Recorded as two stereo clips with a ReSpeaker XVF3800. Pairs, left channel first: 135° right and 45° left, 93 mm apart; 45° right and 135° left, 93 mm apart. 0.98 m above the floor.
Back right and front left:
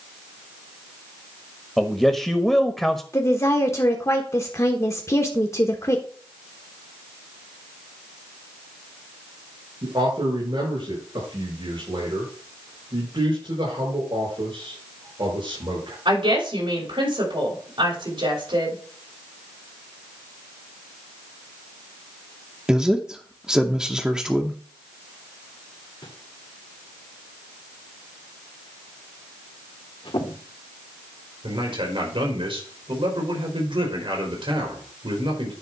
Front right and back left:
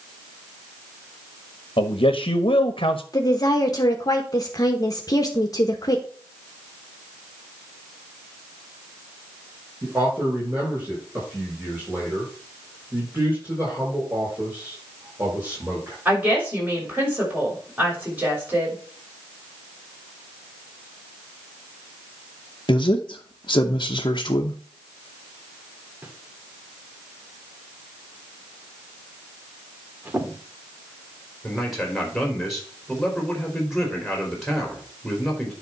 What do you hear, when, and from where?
1.8 s a man speaking: 50° right, 1.1 m
3.1 s a woman speaking: 80° right, 1.2 m
9.8 s a man speaking: 75° left, 5 m
16.1 s a woman speaking: 65° left, 5.5 m
22.7 s a man speaking: 30° right, 0.9 m
26.0 s a whoosh: 155° right, 1.7 m
31.4 s a man speaking: 45° left, 3.5 m